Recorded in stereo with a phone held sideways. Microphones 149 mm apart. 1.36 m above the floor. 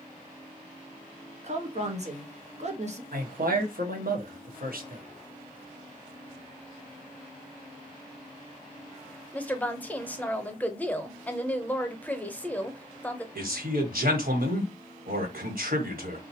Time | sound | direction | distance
1.4 | a woman speaking | 50° right (ahead or behind) | 0.9 m
3.1 | a man speaking | 70° right (ahead or behind) | 0.8 m
9.3 | a woman speaking | 10° left (ahead or behind) | 0.7 m
13.3 | a man speaking | 75° right (ahead or behind) | 1.3 m